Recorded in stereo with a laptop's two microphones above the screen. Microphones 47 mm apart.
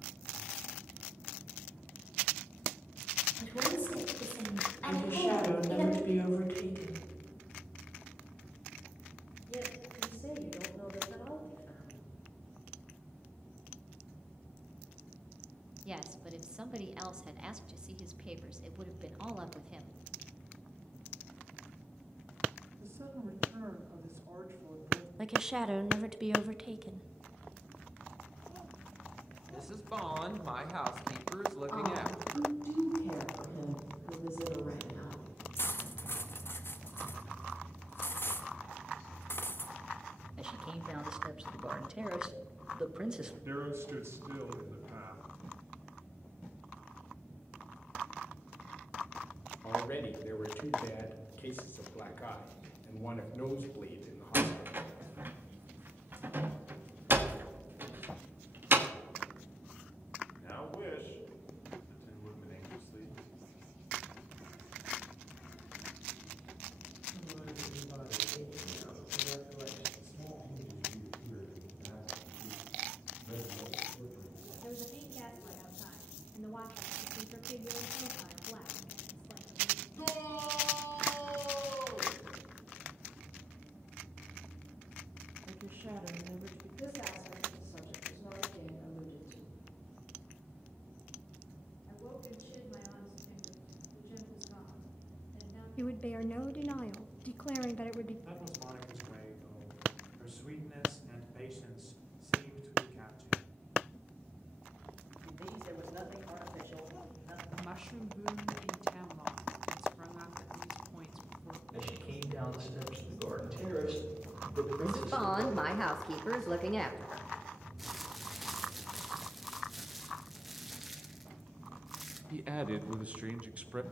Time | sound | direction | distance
3.4 | a woman speaking | 35° left (ahead or behind) | 5.5 m
4.9 | a woman speaking | 55° left (ahead or behind) | 2.5 m
9.5 | a woman speaking | 45° left (ahead or behind) | 5 m
15.8 | a woman speaking | 20° right (ahead or behind) | 1.2 m
22.8 | a woman speaking | 65° right (ahead or behind) | 2 m
25.2 | a woman speaking | 10° right (ahead or behind) | 0.5 m
29.5 | a woman speaking | 5° right (ahead or behind) | 0.8 m
31.7 | a woman speaking | 70° left (ahead or behind) | 4.5 m
35.6 | cutlery clinking | 55° left (ahead or behind) | 0.6 m
40.4 | a man speaking | 20° right (ahead or behind) | 1.2 m
43.5 | a man speaking | 65° right (ahead or behind) | 1.4 m
49.6 | a man speaking | 45° left (ahead or behind) | 1.7 m
54.3 | a door slam | 50° right (ahead or behind) | 1.1 m
60.4 | a man speaking | 55° left (ahead or behind) | 1.8 m
67.1 | a woman speaking | 35° left (ahead or behind) | 4.5 m
70.0 | a man speaking | 80° left | 5.5 m
74.6 | a woman speaking | 25° left (ahead or behind) | 1.1 m
80.0 | a shout | 70° left (ahead or behind) | 3 m
85.5 | a woman speaking | 45° right (ahead or behind) | 0.9 m
86.8 | a woman speaking | 80° left | 2 m
91.9 | a woman speaking | 70° left (ahead or behind) | 4 m
95.8 | a woman speaking | 30° left (ahead or behind) | 0.5 m
98.2 | a man speaking | centre (ahead or behind) | 1.6 m
105.2 | a man speaking | 65° right (ahead or behind) | 1.7 m
107.5 | a woman speaking | 10° right (ahead or behind) | 0.8 m
111.7 | a man speaking | 15° right (ahead or behind) | 3.5 m
114.8 | a woman speaking | 5° left (ahead or behind) | 0.7 m
117.8 | crumpling | centre (ahead or behind) | 0.7 m
122.3 | a man speaking | 30° right (ahead or behind) | 0.6 m